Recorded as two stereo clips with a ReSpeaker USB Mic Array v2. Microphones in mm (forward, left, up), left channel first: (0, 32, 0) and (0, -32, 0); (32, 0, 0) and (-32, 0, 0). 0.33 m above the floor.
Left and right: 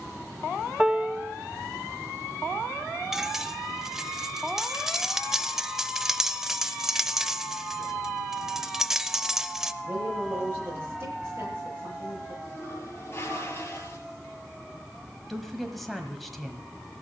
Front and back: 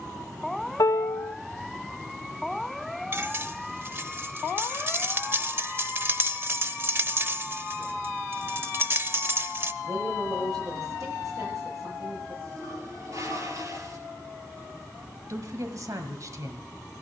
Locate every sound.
0.8 s a piano: 10° right, 0.6 m
3.1 s cutlery clinking: 165° right, 0.5 m
9.8 s a woman speaking: 140° right, 9.5 m
12.4 s a toilet flushing: 140° left, 4 m
15.3 s a woman speaking: straight behind, 1.5 m